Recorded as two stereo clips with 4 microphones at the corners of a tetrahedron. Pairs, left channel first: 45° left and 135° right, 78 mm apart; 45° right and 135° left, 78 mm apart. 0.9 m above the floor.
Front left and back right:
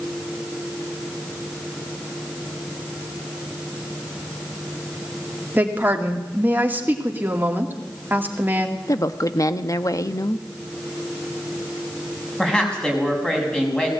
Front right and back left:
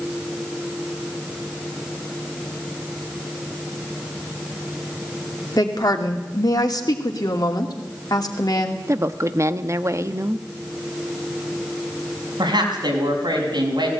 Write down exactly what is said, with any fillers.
Beg pardon. May I speak with you a moment? Asked the man. They're both good men in their way, you know. Perhaps they were afraid of being waked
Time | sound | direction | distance
5.5 | a woman speaking | 70° right | 2.5 m
8.9 | a woman speaking | 85° left | 1.0 m
12.4 | a woman speaking | 125° left | 5.5 m